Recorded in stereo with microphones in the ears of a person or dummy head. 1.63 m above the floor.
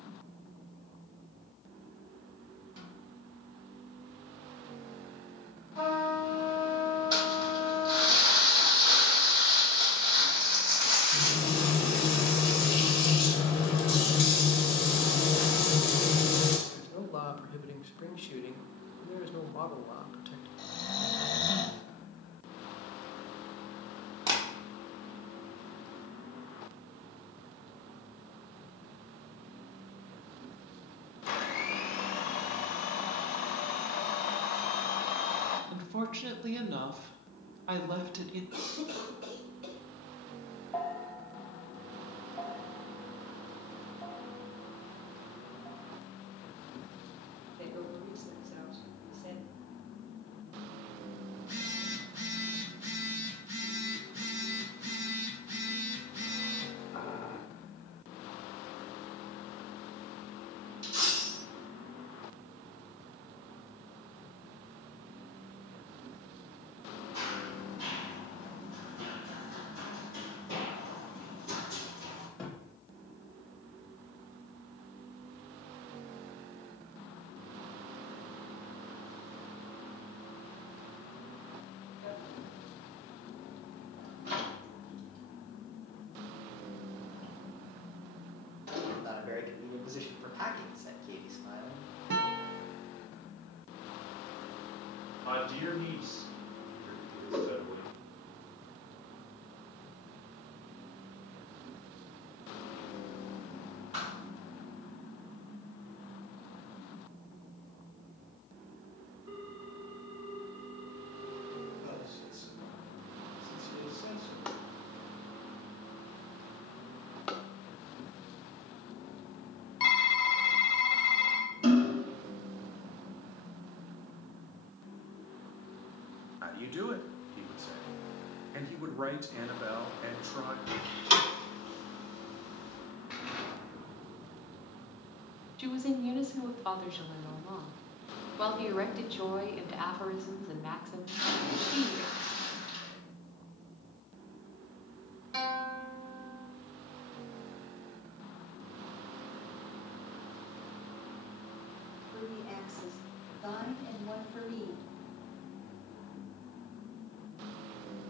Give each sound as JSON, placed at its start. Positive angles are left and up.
{"t": 2.8, "sound": "a snare drum", "side_deg": -65, "distance_m": 1.9}
{"t": 5.8, "sound": "a trumpet", "side_deg": -20, "distance_m": 2.0}
{"t": 7.1, "sound": "crumpling", "side_deg": -30, "distance_m": 1.2}
{"t": 11.1, "sound": "frying", "side_deg": 35, "distance_m": 0.7}
{"t": 16.7, "sound": "a man speaking", "side_deg": 45, "distance_m": 0.6}
{"t": 20.6, "sound": "snoring", "side_deg": 25, "distance_m": 0.5}
{"t": 24.3, "sound": "tapping", "side_deg": -25, "distance_m": 1.1}
{"t": 31.3, "sound": "a blender", "side_deg": 55, "distance_m": 0.5}
{"t": 35.7, "sound": "a woman speaking", "side_deg": -55, "distance_m": 0.6}
{"t": 38.5, "sound": "a cough", "side_deg": -55, "distance_m": 1.7}
{"t": 40.7, "sound": "a bell", "side_deg": 5, "distance_m": 0.6}
{"t": 47.5, "sound": "a woman speaking", "side_deg": -45, "distance_m": 1.5}
{"t": 51.4, "sound": "a phone buzzing", "side_deg": -20, "distance_m": 1.3}
{"t": 56.9, "sound": "boiling", "side_deg": 35, "distance_m": 1.1}
{"t": 60.8, "sound": "a dropped coin", "side_deg": -30, "distance_m": 1.7}
{"t": 67.1, "sound": "running footsteps", "side_deg": -25, "distance_m": 2.5}
{"t": 72.4, "sound": "a thud", "side_deg": 0, "distance_m": 1.5}
{"t": 82.0, "sound": "a drawer", "side_deg": -50, "distance_m": 1.7}
{"t": 89.0, "sound": "a man speaking", "side_deg": -25, "distance_m": 1.0}
{"t": 92.1, "sound": "a guitar", "side_deg": -60, "distance_m": 0.6}
{"t": 95.2, "sound": "a man speaking", "side_deg": -70, "distance_m": 2.5}
{"t": 97.3, "sound": "a whoosh", "side_deg": -5, "distance_m": 0.7}
{"t": 103.9, "sound": "a thud", "side_deg": -40, "distance_m": 2.0}
{"t": 109.3, "sound": "a ringtone", "side_deg": -30, "distance_m": 0.9}
{"t": 111.8, "sound": "a man speaking", "side_deg": -85, "distance_m": 2.5}
{"t": 114.5, "sound": "chopping", "side_deg": 10, "distance_m": 0.6}
{"t": 119.8, "sound": "typing on a keyboard", "side_deg": 25, "distance_m": 0.7}
{"t": 121.6, "sound": "hammering", "side_deg": -35, "distance_m": 0.8}
{"t": 126.4, "sound": "a man speaking", "side_deg": -15, "distance_m": 0.6}
{"t": 130.7, "sound": "a door slam", "side_deg": -45, "distance_m": 2.0}
{"t": 133.1, "sound": "an explosion", "side_deg": -5, "distance_m": 1.0}
{"t": 135.6, "sound": "a woman speaking", "side_deg": 0, "distance_m": 0.7}
{"t": 141.1, "sound": "a splash", "side_deg": -50, "distance_m": 2.5}
{"t": 145.3, "sound": "a guitar", "side_deg": -25, "distance_m": 0.5}
{"t": 152.1, "sound": "a woman speaking", "side_deg": -5, "distance_m": 1.6}